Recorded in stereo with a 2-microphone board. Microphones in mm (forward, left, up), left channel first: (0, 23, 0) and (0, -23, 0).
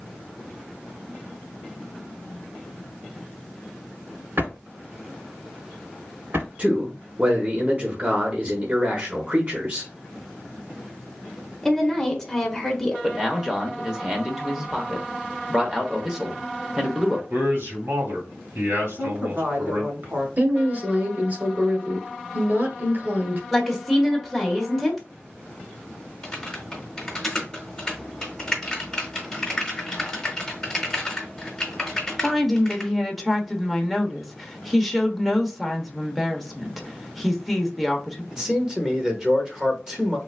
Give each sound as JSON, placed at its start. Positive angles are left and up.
{"t": 4.4, "sound": "a drawer", "side_deg": -60, "distance_m": 1.7}
{"t": 6.6, "sound": "a man speaking", "side_deg": -30, "distance_m": 1.0}
{"t": 11.6, "sound": "a woman speaking", "side_deg": 10, "distance_m": 1.1}
{"t": 13.0, "sound": "a man speaking", "side_deg": -15, "distance_m": 0.9}
{"t": 17.3, "sound": "a man speaking", "side_deg": -65, "distance_m": 2.0}
{"t": 18.9, "sound": "a woman speaking", "side_deg": -50, "distance_m": 2.0}
{"t": 20.4, "sound": "a woman speaking", "side_deg": -45, "distance_m": 1.1}
{"t": 23.5, "sound": "a woman speaking", "side_deg": 0, "distance_m": 1.3}
{"t": 26.2, "sound": "typing on a keyboard", "side_deg": 10, "distance_m": 1.2}
{"t": 32.2, "sound": "a woman speaking", "side_deg": 0, "distance_m": 0.8}
{"t": 38.3, "sound": "a man speaking", "side_deg": -15, "distance_m": 0.9}